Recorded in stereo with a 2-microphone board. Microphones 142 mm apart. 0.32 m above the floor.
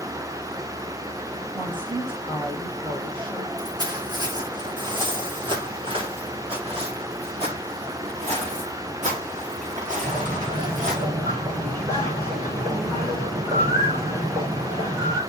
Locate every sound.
1.5 s a woman speaking: 35° right (ahead or behind), 7 m
3.6 s footsteps: 25° right (ahead or behind), 7 m; by 11.0 s 55° right (ahead or behind), 8 m
10.0 s a bird: 35° right (ahead or behind), 7.5 m